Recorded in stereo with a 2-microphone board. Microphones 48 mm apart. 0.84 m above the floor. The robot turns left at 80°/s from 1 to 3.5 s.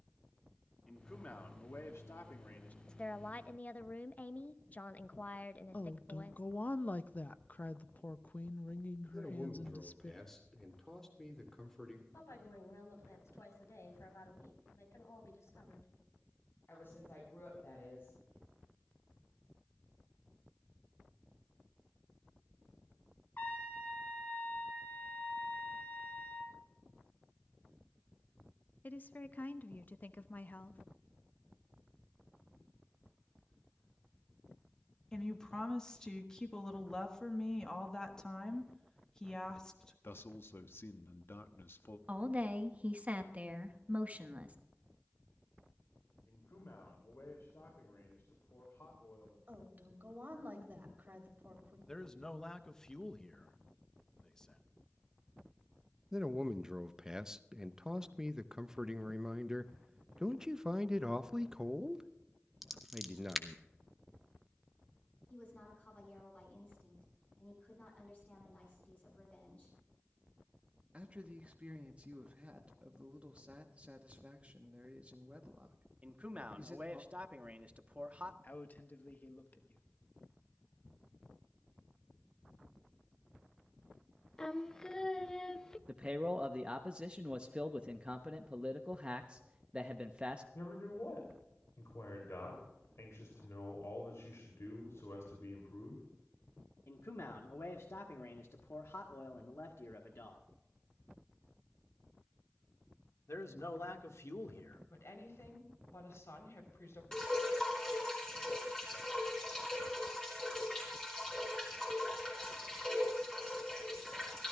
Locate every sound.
0.9 s a man speaking: 170° left, 2 m; by 2.8 s 30° left, 2 m
2.9 s a woman speaking: 150° left, 0.6 m; by 6.4 s 100° left, 0.6 m
5.7 s a woman speaking: 35° left (ahead or behind), 0.5 m
9.1 s a man speaking: 5° left (ahead or behind), 3 m
12.1 s a woman speaking: 85° left, 4.5 m
16.7 s a woman speaking: 45° left (ahead or behind), 6.5 m
23.4 s a trumpet: 40° left (ahead or behind), 4 m
28.8 s a woman speaking: 35° left (ahead or behind), 0.6 m
35.1 s a woman speaking: 15° left (ahead or behind), 1.3 m
40.0 s a man speaking: 50° left (ahead or behind), 1.0 m
42.1 s a woman speaking: 35° right (ahead or behind), 1.3 m
46.3 s a man speaking: 50° left (ahead or behind), 3 m
49.5 s a woman speaking: 40° right (ahead or behind), 3.5 m
51.9 s a man speaking: 10° left (ahead or behind), 0.8 m
56.1 s a man speaking: 15° right (ahead or behind), 0.6 m
62.6 s scissors: 5° right (ahead or behind), 1.4 m
65.3 s a woman speaking: 35° left (ahead or behind), 9.5 m
70.9 s a man speaking: 25° right (ahead or behind), 1.1 m
76.0 s a man speaking: 30° right (ahead or behind), 1.2 m
78.4 s a man speaking: 35° left (ahead or behind), 1.2 m
84.4 s singing: 10° left (ahead or behind), 0.8 m
85.9 s a man speaking: 25° right (ahead or behind), 0.9 m
90.5 s a man speaking: 75° left (ahead or behind), 3.5 m
96.9 s a man speaking: 65° left (ahead or behind), 1.4 m
103.3 s a man speaking: 75° left (ahead or behind), 1.9 m
104.9 s a woman speaking: 65° left (ahead or behind), 4 m
107.1 s dripping: 15° left (ahead or behind), 5 m